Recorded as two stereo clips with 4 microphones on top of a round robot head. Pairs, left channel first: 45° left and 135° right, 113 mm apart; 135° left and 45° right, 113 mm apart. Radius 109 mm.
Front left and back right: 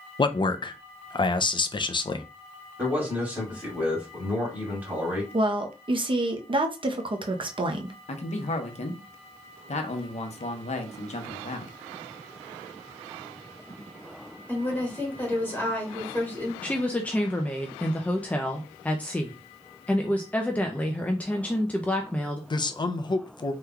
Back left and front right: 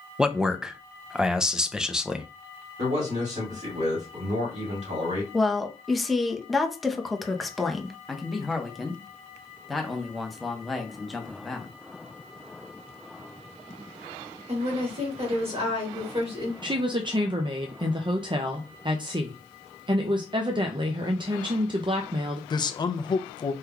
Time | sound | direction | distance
0.2 | a man speaking | 35° left | 0.5 m
2.8 | a man speaking | 55° right | 2 m
5.3 | a woman speaking | 135° right | 0.7 m
8.1 | a man speaking | 45° left | 0.8 m
14.5 | a woman speaking | 25° right | 2.0 m
16.6 | a woman speaking | 25° right | 0.6 m
22.5 | a man speaking | 90° left | 0.6 m